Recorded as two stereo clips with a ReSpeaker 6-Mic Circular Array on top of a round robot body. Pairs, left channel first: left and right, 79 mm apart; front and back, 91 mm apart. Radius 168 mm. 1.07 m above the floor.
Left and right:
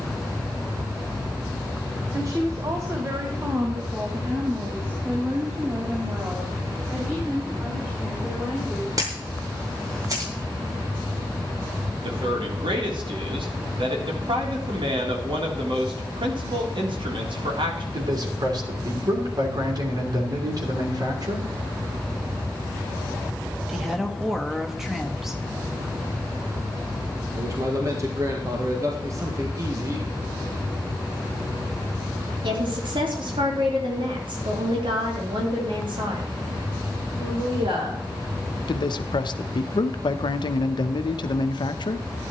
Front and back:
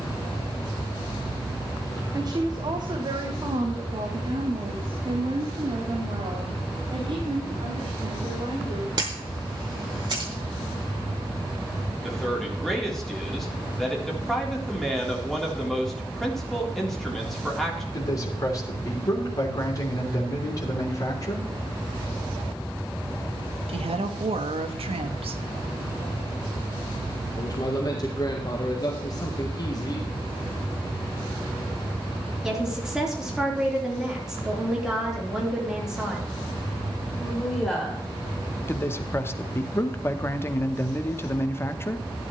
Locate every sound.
2.1 s a woman speaking: 135° right, 1.5 m; by 8.9 s 155° right, 5.5 m
9.0 s a camera shutter: 145° right, 0.9 m
12.0 s a man speaking: 85° right, 3.5 m
17.9 s a man speaking: 50° right, 3 m
23.7 s a woman speaking: 175° right, 1.4 m
27.4 s a man speaking: 40° right, 2 m
32.4 s a woman speaking: 95° right, 4 m
37.2 s a woman speaking: 85° right, 6 m
38.7 s a man speaking: 65° left, 1.0 m